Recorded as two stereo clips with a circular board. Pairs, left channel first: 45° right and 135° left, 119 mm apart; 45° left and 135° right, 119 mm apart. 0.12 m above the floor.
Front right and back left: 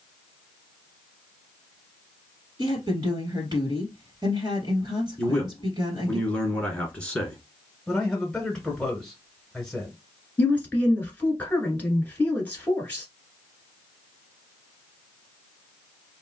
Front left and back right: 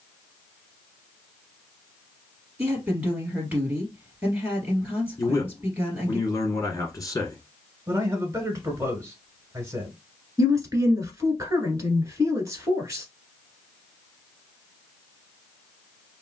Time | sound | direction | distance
2.6 | a woman speaking | 155° left | 1.8 m
5.2 | a man speaking | 30° left | 1.4 m
7.9 | a man speaking | 125° right | 1.7 m
10.4 | a woman speaking | 105° right | 1.3 m